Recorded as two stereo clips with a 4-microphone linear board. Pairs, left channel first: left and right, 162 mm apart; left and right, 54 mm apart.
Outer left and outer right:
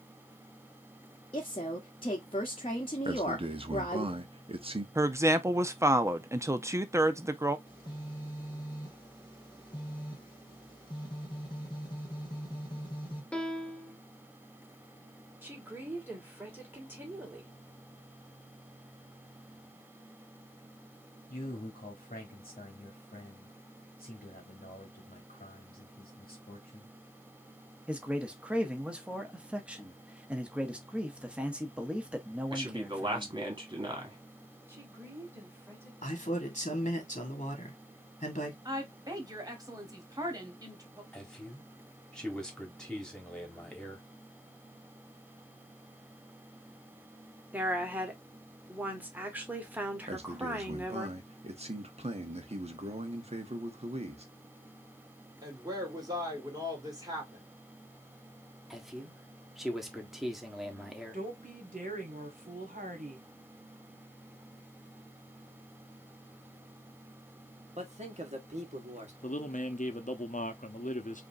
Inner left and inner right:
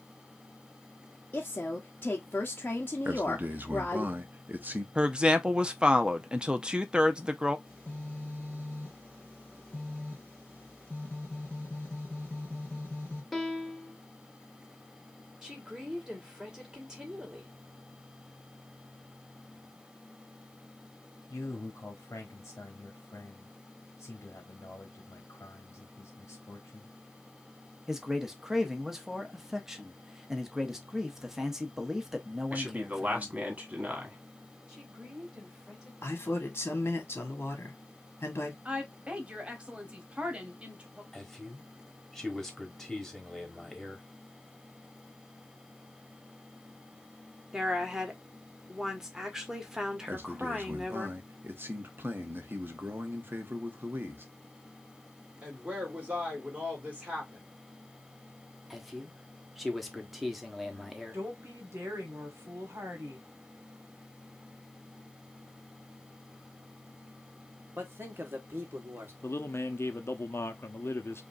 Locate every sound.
1.3 s a woman speaking: 35° left (ahead or behind), 0.9 m
3.0 s a man speaking: 35° right (ahead or behind), 0.9 m
5.0 s a woman speaking: 15° right (ahead or behind), 0.6 m
7.7 s a phone buzzing: 30° left (ahead or behind), 1.6 m
13.3 s a piano: 5° left (ahead or behind), 0.8 m
15.4 s a woman speaking: 10° right (ahead or behind), 2.5 m
21.3 s a man speaking: 60° left (ahead or behind), 1.3 m
27.9 s a man speaking: 5° right (ahead or behind), 1.0 m
32.5 s a man speaking: 30° right (ahead or behind), 1.8 m
34.7 s a woman speaking: 15° right (ahead or behind), 2.5 m
36.0 s a man speaking: 45° left (ahead or behind), 1.9 m
38.6 s a woman speaking: 20° right (ahead or behind), 1.7 m
41.1 s a man speaking: 5° left (ahead or behind), 1.8 m
47.5 s a woman speaking: 10° right (ahead or behind), 1.5 m
50.1 s a man speaking: 40° right (ahead or behind), 1.0 m
55.4 s a woman speaking: 25° right (ahead or behind), 2.5 m
58.7 s a man speaking: centre (ahead or behind), 1.3 m
61.1 s a woman speaking: 55° right (ahead or behind), 2.0 m
67.8 s a man speaking: 45° right (ahead or behind), 1.5 m
69.2 s a man speaking: 50° left (ahead or behind), 0.8 m